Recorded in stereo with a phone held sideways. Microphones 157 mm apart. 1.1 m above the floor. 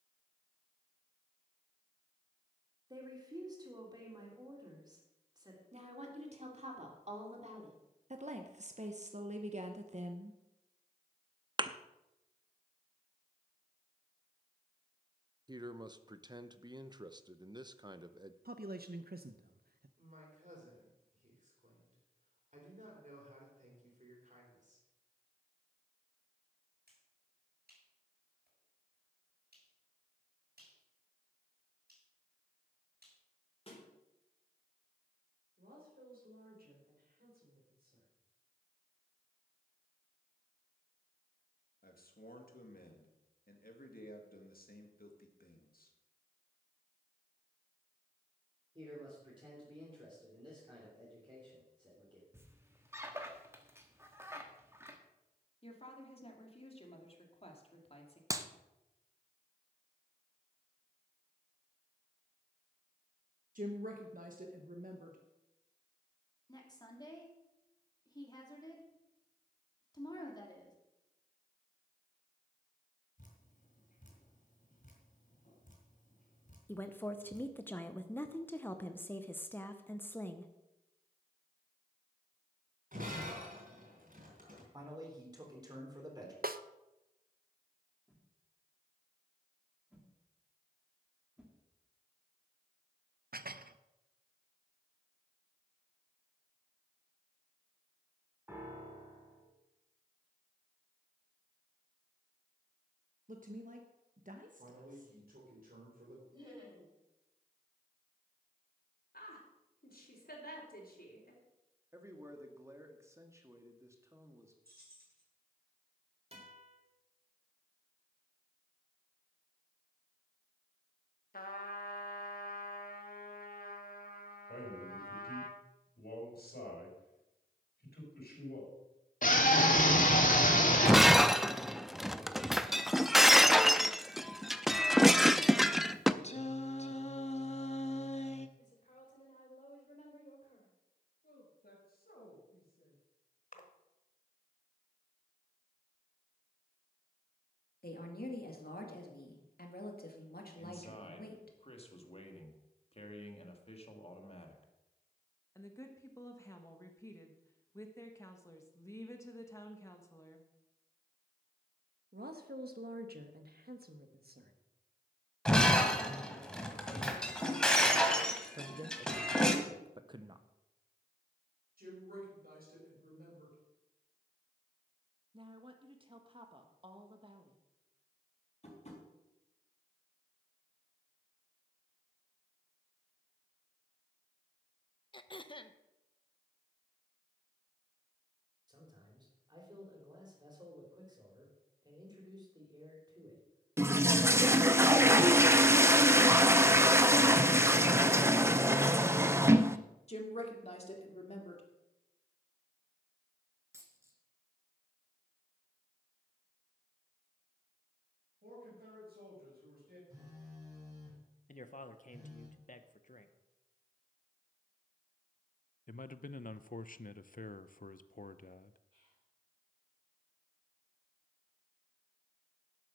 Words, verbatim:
They refuse to obey my orders, said. Now I want you to tell Papa all about it. At length the space slowly began to thin. Peter must pretend to be interested in this kind of ed- population in Christendom. My cousin, he exclaimed, I do not know how to thank you for your kindness. Ross feels larger and handsome with this servant. I've sworn to amend, and every day I've done the same filthy things. Peter must pretend to be interested in this kind of education, said McGibbon. Your father has not refused your mother's request, replied Saint Peter. Jim recognized it and remembered. Next Sunday? He hazarded. Tomorrow, that is. He went forth to meet the giant with nothing to help him save his staff and sling. Finally, he took a turn for the bedroom. Looked to me like dice. Finally, he took a turn for the... Ah, she said that, did she? Everywhere the glare accentuated, this tone was... Finally, with a deep, long sigh, he took the shoe up. Missus Carlton and I will always remember your purr. Oh, that's so, he said. They are nearly as large as we, and relatively much lighter Inside, in weight. Chris was waiting, carrying an official automatic. And the good people of Hamel repeated, with their counselors, leave it to the town councillor. Ross feels larger and handsomer than C E R N. But could not. Jim recognized it and remembered. Now I want you to tell Papa all about it. Sometimes I filled a glass vessel with quicksilver and introduced the air to it. Jim recognized it and remembered. Four Confederate soldiers who were standing... And your father came to you to beg for drink. It might have been an unfortunate affair for his poor dad.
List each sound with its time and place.
2.9 s a woman speaking: 25° right (ahead or behind), 3.5 m
5.7 s a woman speaking: 45° right (ahead or behind), 2.5 m
8.1 s a woman speaking: 45° right (ahead or behind), 0.8 m
11.6 s a thud: 30° right (ahead or behind), 0.6 m
15.5 s a man speaking: 25° right (ahead or behind), 0.7 m
18.4 s a man speaking: 75° right (ahead or behind), 0.6 m
20.0 s a man speaking: 55° right (ahead or behind), 4 m
26.9 s a finger snap: 85° right, 7 m
33.7 s a snare drum: 35° left (ahead or behind), 4.5 m
35.6 s a woman speaking: 75° right (ahead or behind), 5 m
41.8 s a man speaking: 70° left (ahead or behind), 2.0 m
48.8 s a man speaking: 30° right (ahead or behind), 3 m
52.3 s a squeak: 15° right (ahead or behind), 1.3 m
55.6 s a woman speaking: 40° left (ahead or behind), 2.5 m
58.3 s a clap: 20° right (ahead or behind), 0.8 m
63.5 s a woman speaking: 60° right (ahead or behind), 1.2 m
66.5 s a woman speaking: 25° left (ahead or behind), 3 m
73.2 s dripping: 55° left (ahead or behind), 3.5 m
76.7 s a woman speaking: 15° left (ahead or behind), 0.8 m
82.9 s breaking glass: 60° right (ahead or behind), 4 m
84.7 s a man speaking: 25° right (ahead or behind), 3.5 m
86.4 s a snare drum: 70° right (ahead or behind), 0.6 m
88.1 s a whoosh: 5° right (ahead or behind), 2.5 m
93.3 s dishes clattering: 75° right (ahead or behind), 0.6 m
98.5 s a piano: 10° right (ahead or behind), 3.5 m
103.3 s a woman speaking: 55° right (ahead or behind), 1.1 m
104.6 s a man speaking: 75° right (ahead or behind), 4 m
106.3 s laughter: 30° right (ahead or behind), 7 m
109.1 s a woman speaking: 75° left (ahead or behind), 4 m
111.9 s a man speaking: 20° right (ahead or behind), 1.8 m
114.7 s keys jangling: 85° right, 6.5 m
116.3 s a guitar: 40° right (ahead or behind), 4 m
121.3 s a trumpet: 65° left (ahead or behind), 1.4 m
124.5 s a man speaking: 90° left, 5 m
129.2 s a scream: 60° left (ahead or behind), 2.5 m
130.8 s breaking glass: centre (ahead or behind), 0.5 m
136.2 s singing: 45° left (ahead or behind), 0.8 m
138.6 s a woman speaking: 55° left (ahead or behind), 3.5 m
141.2 s a woman speaking: 85° left, 4.5 m
143.5 s a splash: 60° left (ahead or behind), 1.4 m
147.8 s a woman speaking: 75° left (ahead or behind), 2 m
150.6 s a man speaking: 40° left (ahead or behind), 1.9 m
155.6 s a woman speaking: 20° left (ahead or behind), 1.2 m
162.1 s a woman speaking: 80° right, 1.3 m
165.4 s breaking glass: 5° left (ahead or behind), 1.5 m
168.6 s a man speaking: 30° right (ahead or behind), 0.7 m
171.8 s a woman speaking: 75° right (ahead or behind), 5 m
175.3 s a woman speaking: 35° right (ahead or behind), 1.6 m
178.6 s tapping: 45° left (ahead or behind), 4.5 m
185.1 s throat clearing: 30° left (ahead or behind), 0.6 m
188.7 s a man speaking: 25° right (ahead or behind), 4 m
193.8 s a toilet flushing: 15° right (ahead or behind), 0.6 m
200.1 s a woman speaking: 45° left (ahead or behind), 2 m
203.7 s a dropped coin: 15° right (ahead or behind), 2 m
208.4 s a man speaking: 85° right, 5.5 m
210.1 s a phone buzzing: 20° right (ahead or behind), 4 m
211.5 s a man speaking: 55° left (ahead or behind), 0.9 m
215.9 s a man speaking: 60° left (ahead or behind), 0.5 m
218.9 s whispering: 35° right (ahead or behind), 7 m